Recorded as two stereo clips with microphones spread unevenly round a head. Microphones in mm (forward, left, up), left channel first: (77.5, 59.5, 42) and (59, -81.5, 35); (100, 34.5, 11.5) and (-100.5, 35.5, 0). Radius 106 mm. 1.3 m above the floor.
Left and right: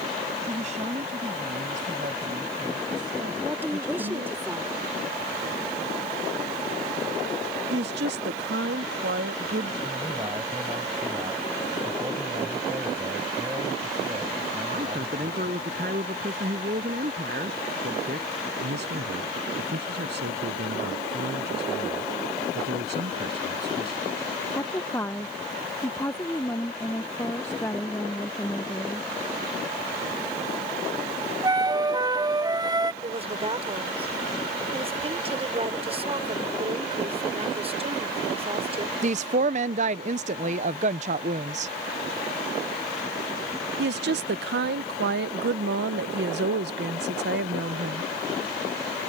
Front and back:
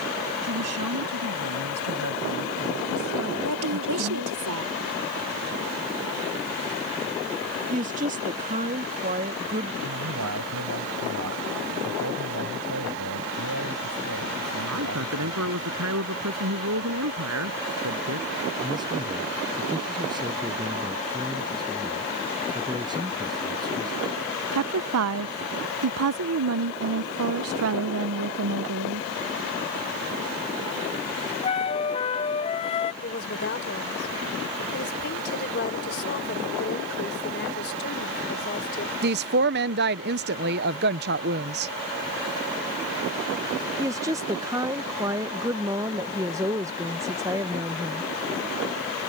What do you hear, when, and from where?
0.4 s a woman speaking: 160° right; by 4.4 s 140° right
3.4 s a woman speaking: straight behind
7.7 s a woman speaking: 120° right
9.8 s a man speaking: 170° right
14.7 s a man speaking: 150° right
18.6 s a man speaking: 105° right
24.5 s a woman speaking: 165° left
31.4 s a flute: 55° right
33.0 s a woman speaking: 50° right
39.0 s a woman speaking: 140° right
43.8 s a woman speaking: 105° right